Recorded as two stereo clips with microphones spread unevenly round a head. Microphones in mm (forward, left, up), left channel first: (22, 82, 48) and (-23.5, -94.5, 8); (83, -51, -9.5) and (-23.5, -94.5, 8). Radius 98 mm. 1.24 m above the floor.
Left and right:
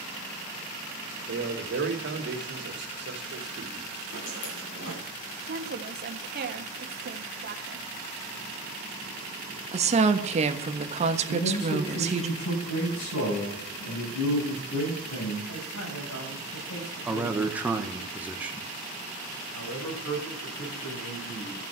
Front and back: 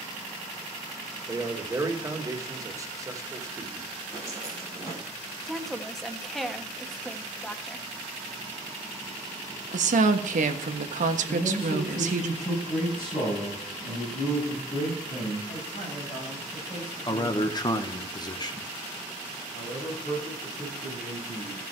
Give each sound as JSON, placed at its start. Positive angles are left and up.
{"t": 1.3, "sound": "a man speaking", "azimuth_deg": -95, "distance_m": 2.0}
{"t": 4.1, "sound": "footsteps", "azimuth_deg": 100, "distance_m": 8.0}
{"t": 5.5, "sound": "a woman speaking", "azimuth_deg": -65, "distance_m": 1.5}
{"t": 9.7, "sound": "a woman speaking", "azimuth_deg": -160, "distance_m": 1.3}
{"t": 11.3, "sound": "a man speaking", "azimuth_deg": 85, "distance_m": 8.0}
{"t": 15.5, "sound": "a man speaking", "azimuth_deg": 85, "distance_m": 7.5}
{"t": 17.1, "sound": "a man speaking", "azimuth_deg": -25, "distance_m": 1.2}
{"t": 19.5, "sound": "a man speaking", "azimuth_deg": 75, "distance_m": 6.5}